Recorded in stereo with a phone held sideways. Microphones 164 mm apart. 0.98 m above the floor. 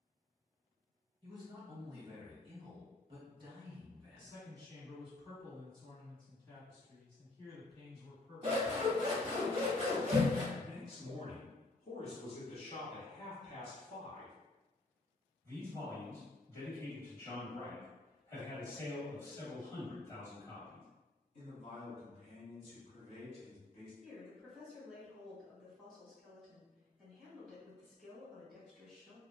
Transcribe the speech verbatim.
He was not only very ill, but dying then. The second chamber was purple in its ornaments and tapestries, and here the panes were purple. Next morning, Horace was at the shop at half past five. These volumes, dedicated to John Bright, have had a sale of several hundred thousand copies. In the vile companions who pervade to his base. Here, the professor laid hold of the fossil skeleton and handled it with the skill of a dexterous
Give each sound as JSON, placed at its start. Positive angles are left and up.
{"t": 1.2, "sound": "a man speaking", "side_deg": -30, "distance_m": 1.1}
{"t": 4.2, "sound": "a man speaking", "side_deg": 15, "distance_m": 2.0}
{"t": 8.4, "sound": "scissors", "side_deg": -40, "distance_m": 0.8}
{"t": 10.5, "sound": "a man speaking", "side_deg": 45, "distance_m": 1.1}
{"t": 15.4, "sound": "a man speaking", "side_deg": 15, "distance_m": 1.9}
{"t": 21.4, "sound": "a man speaking", "side_deg": 40, "distance_m": 1.0}
{"t": 24.0, "sound": "a woman speaking", "side_deg": 0, "distance_m": 0.9}